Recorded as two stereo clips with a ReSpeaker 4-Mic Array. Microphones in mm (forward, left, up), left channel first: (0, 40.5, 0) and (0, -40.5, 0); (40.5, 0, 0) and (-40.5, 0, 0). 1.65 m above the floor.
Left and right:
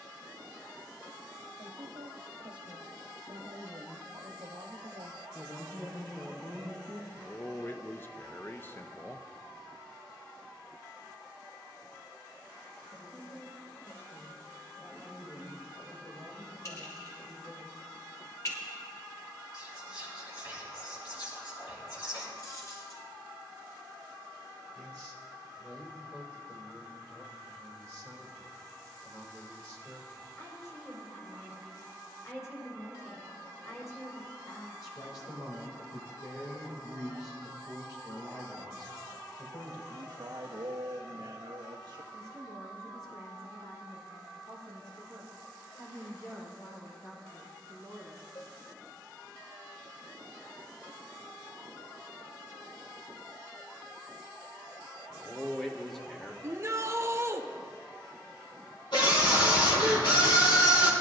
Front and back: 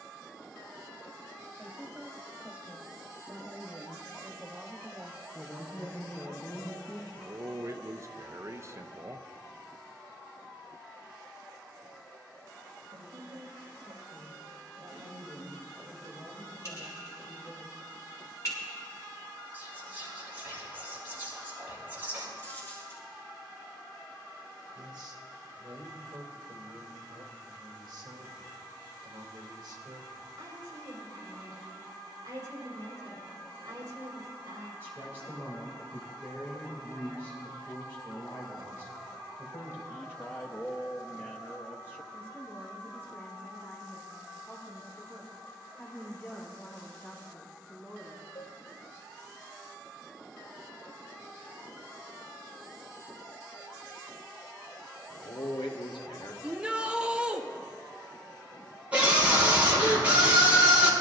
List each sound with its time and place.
1.6 s a woman speaking: 105° right, 0.9 m
5.3 s a woman speaking: 65° left, 4 m
7.1 s a man speaking: 145° left, 0.6 m
12.9 s a woman speaking: 130° left, 2.5 m
16.6 s a clink: 45° left, 4 m
19.5 s whispering: 120° left, 5.5 m
22.4 s a dropped coin: 60° left, 3 m
24.8 s a man speaking: 155° left, 2.5 m
30.4 s a woman speaking: 145° left, 4 m
34.8 s a man speaking: 60° left, 3 m
39.9 s a man speaking: 65° right, 0.6 m
42.1 s a woman speaking: 65° left, 5 m
48.4 s a cowbell: 35° left, 0.6 m
55.1 s a man speaking: 5° left, 1.2 m
56.4 s a shout: 110° right, 0.7 m
58.9 s a scream: 110° left, 5 m